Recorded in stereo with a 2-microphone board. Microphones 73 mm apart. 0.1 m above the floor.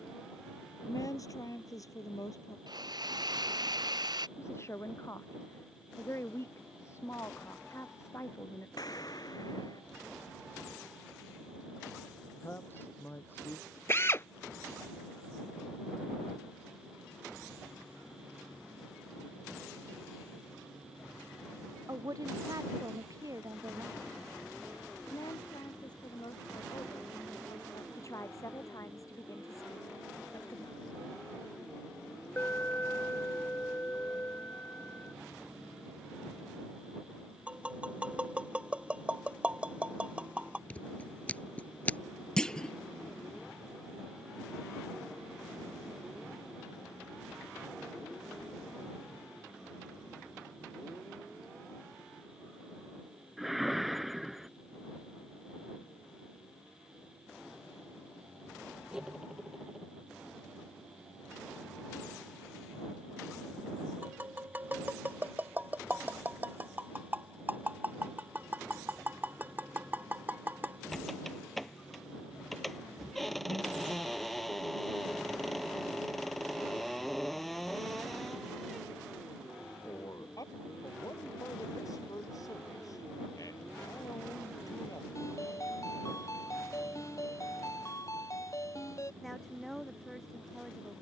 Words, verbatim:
A man's triumph is for the most part Missus Sherwin coughed, a very weak, small cough, half stifled in it. Perhaps it might be. A wooden platform appeared on their left. The man's triumph is for the most part over. He tried several times to begin to speak, but could not. Now to know the first intelligible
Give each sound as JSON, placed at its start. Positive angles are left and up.
{"t": 0.9, "sound": "a woman speaking", "side_deg": 50}
{"t": 2.7, "sound": "a hiss", "side_deg": -70}
{"t": 4.4, "sound": "a woman speaking", "side_deg": 40}
{"t": 8.8, "sound": "an explosion", "side_deg": 60}
{"t": 12.4, "sound": "a man speaking", "side_deg": 30}
{"t": 13.9, "sound": "a drill", "side_deg": 35}
{"t": 21.9, "sound": "a woman speaking", "side_deg": -50}
{"t": 25.1, "sound": "a woman speaking", "side_deg": 75}
{"t": 27.9, "sound": "a woman speaking", "side_deg": 45}
{"t": 32.4, "sound": "an alarm", "side_deg": 25}
{"t": 37.5, "sound": "tapping", "side_deg": -20}
{"t": 40.7, "sound": "scissors", "side_deg": 20}
{"t": 42.4, "sound": "a clunk", "side_deg": 10}
{"t": 53.4, "sound": "a whoosh", "side_deg": 0}
{"t": 58.9, "sound": "cutlery clinking", "side_deg": -10}
{"t": 64.0, "sound": "tapping", "side_deg": -25}
{"t": 70.9, "sound": "a squeak", "side_deg": 0}
{"t": 79.8, "sound": "a man speaking", "side_deg": 55}
{"t": 85.2, "sound": "a ringtone", "side_deg": 50}
{"t": 89.2, "sound": "a woman speaking", "side_deg": 0}